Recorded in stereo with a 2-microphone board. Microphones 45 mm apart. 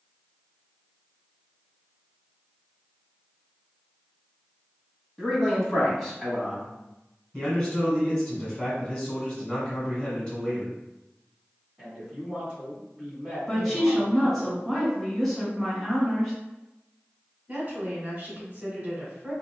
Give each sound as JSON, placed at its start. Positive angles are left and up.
{"t": 5.2, "sound": "a man speaking", "side_deg": 10, "distance_m": 1.0}
{"t": 7.3, "sound": "a man speaking", "side_deg": 15, "distance_m": 1.4}
{"t": 11.8, "sound": "a man speaking", "side_deg": 20, "distance_m": 1.8}
{"t": 13.5, "sound": "a woman speaking", "side_deg": 5, "distance_m": 1.8}
{"t": 17.5, "sound": "a woman speaking", "side_deg": -25, "distance_m": 1.4}